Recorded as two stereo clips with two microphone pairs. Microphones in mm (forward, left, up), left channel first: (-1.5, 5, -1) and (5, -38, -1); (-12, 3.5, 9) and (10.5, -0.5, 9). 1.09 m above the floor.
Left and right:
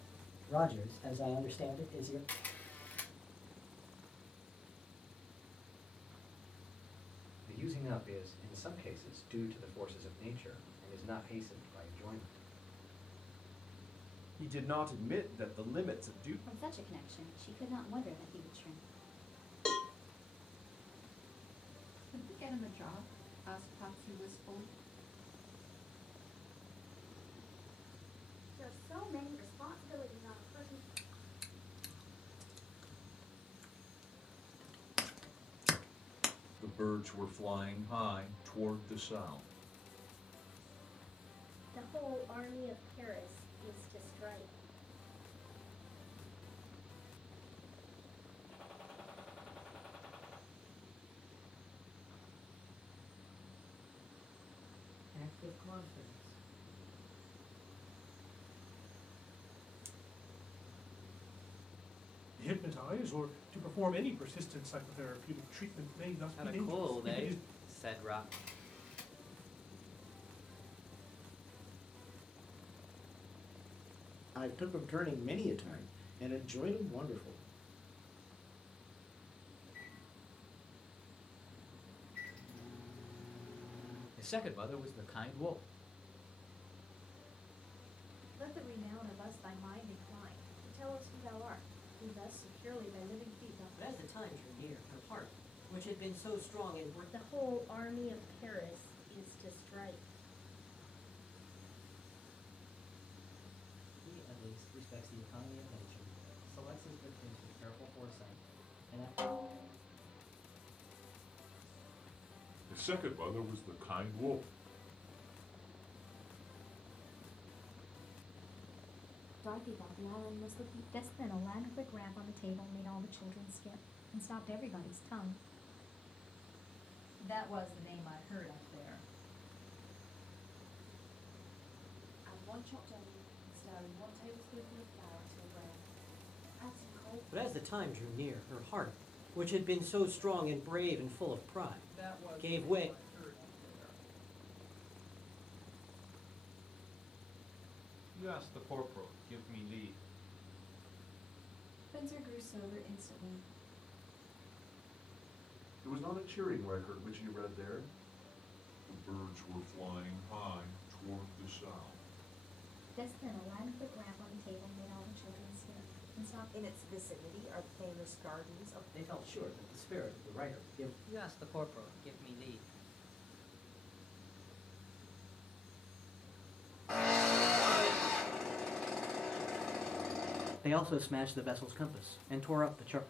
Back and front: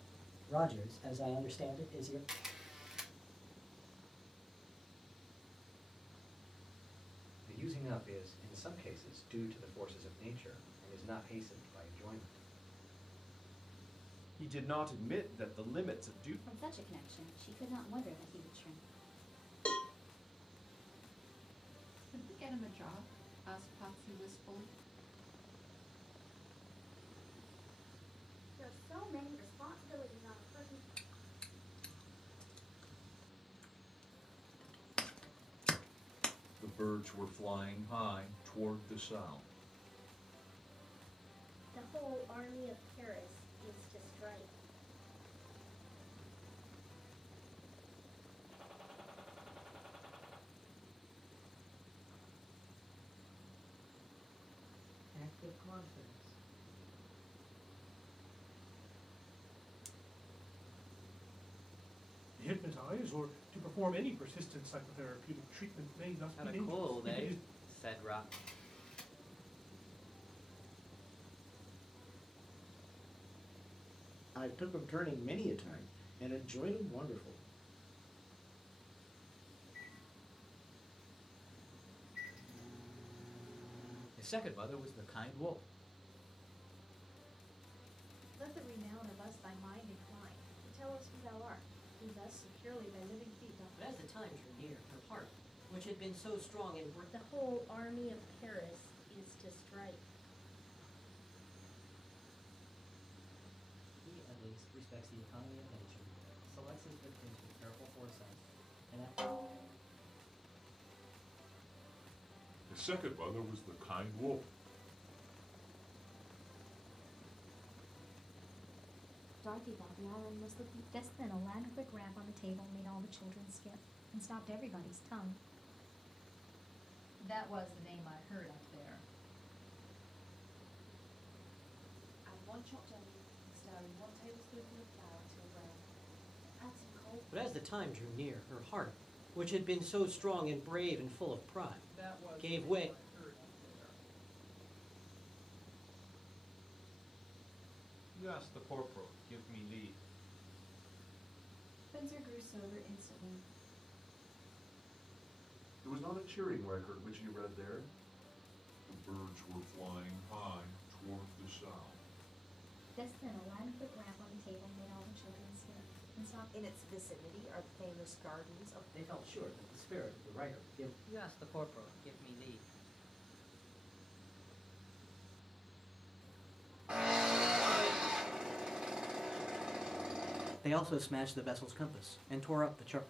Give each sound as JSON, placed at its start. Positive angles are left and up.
{"t": 0.5, "sound": "a man speaking", "azimuth_deg": 115, "distance_m": 0.7}
{"t": 2.3, "sound": "a camera shutter", "azimuth_deg": 55, "distance_m": 0.7}
{"t": 7.5, "sound": "a man speaking", "azimuth_deg": -30, "distance_m": 1.7}
{"t": 14.4, "sound": "a man speaking", "azimuth_deg": -70, "distance_m": 0.8}
{"t": 16.5, "sound": "a woman speaking", "azimuth_deg": 165, "distance_m": 0.9}
{"t": 19.6, "sound": "a cowbell", "azimuth_deg": 170, "distance_m": 0.6}
{"t": 22.1, "sound": "a woman speaking", "azimuth_deg": 75, "distance_m": 1.1}
{"t": 28.6, "sound": "a woman speaking", "azimuth_deg": 20, "distance_m": 1.9}
{"t": 31.0, "sound": "chewing", "azimuth_deg": -160, "distance_m": 0.5}
{"t": 36.6, "sound": "a man speaking", "azimuth_deg": -175, "distance_m": 1.2}
{"t": 41.8, "sound": "a woman speaking", "azimuth_deg": -40, "distance_m": 1.6}
{"t": 48.5, "sound": "a gunshot", "azimuth_deg": 5, "distance_m": 1.6}
{"t": 55.1, "sound": "a man speaking", "azimuth_deg": -25, "distance_m": 1.6}
{"t": 59.9, "sound": "a pop", "azimuth_deg": -95, "distance_m": 0.6}
{"t": 62.4, "sound": "a man speaking", "azimuth_deg": 0, "distance_m": 1.1}
{"t": 66.4, "sound": "a man speaking", "azimuth_deg": -165, "distance_m": 0.7}
{"t": 68.3, "sound": "a camera shutter", "azimuth_deg": 165, "distance_m": 1.2}
{"t": 74.3, "sound": "a man speaking", "azimuth_deg": 180, "distance_m": 0.8}
{"t": 79.7, "sound": "a microwave", "azimuth_deg": 30, "distance_m": 1.4}
{"t": 84.2, "sound": "a man speaking", "azimuth_deg": 160, "distance_m": 0.5}
{"t": 88.4, "sound": "a woman speaking", "azimuth_deg": -40, "distance_m": 1.2}
{"t": 93.8, "sound": "a man speaking", "azimuth_deg": 110, "distance_m": 1.3}
{"t": 97.1, "sound": "a woman speaking", "azimuth_deg": 150, "distance_m": 0.7}
{"t": 104.0, "sound": "a man speaking", "azimuth_deg": 40, "distance_m": 0.9}
{"t": 109.2, "sound": "a snare drum", "azimuth_deg": -45, "distance_m": 1.0}
{"t": 112.7, "sound": "a man speaking", "azimuth_deg": -40, "distance_m": 0.8}
{"t": 119.4, "sound": "a woman speaking", "azimuth_deg": 125, "distance_m": 0.9}
{"t": 120.9, "sound": "a woman speaking", "azimuth_deg": 60, "distance_m": 0.6}
{"t": 127.2, "sound": "a woman speaking", "azimuth_deg": 115, "distance_m": 1.5}
{"t": 132.2, "sound": "a woman speaking", "azimuth_deg": -40, "distance_m": 1.9}
{"t": 137.3, "sound": "a man speaking", "azimuth_deg": -55, "distance_m": 0.7}
{"t": 141.9, "sound": "a woman speaking", "azimuth_deg": 15, "distance_m": 1.5}
{"t": 148.2, "sound": "a man speaking", "azimuth_deg": -140, "distance_m": 1.0}
{"t": 151.9, "sound": "a woman speaking", "azimuth_deg": 0, "distance_m": 1.8}
{"t": 155.8, "sound": "a man speaking", "azimuth_deg": -30, "distance_m": 1.5}
{"t": 158.8, "sound": "a man speaking", "azimuth_deg": 5, "distance_m": 1.8}
{"t": 162.9, "sound": "a woman speaking", "azimuth_deg": -35, "distance_m": 1.3}
{"t": 166.5, "sound": "a woman speaking", "azimuth_deg": -90, "distance_m": 0.6}
{"t": 168.9, "sound": "a man speaking", "azimuth_deg": 20, "distance_m": 1.3}
{"t": 171.1, "sound": "a man speaking", "azimuth_deg": 180, "distance_m": 0.6}
{"t": 176.9, "sound": "a drill", "azimuth_deg": 20, "distance_m": 1.9}
{"t": 180.6, "sound": "a man speaking", "azimuth_deg": -80, "distance_m": 0.6}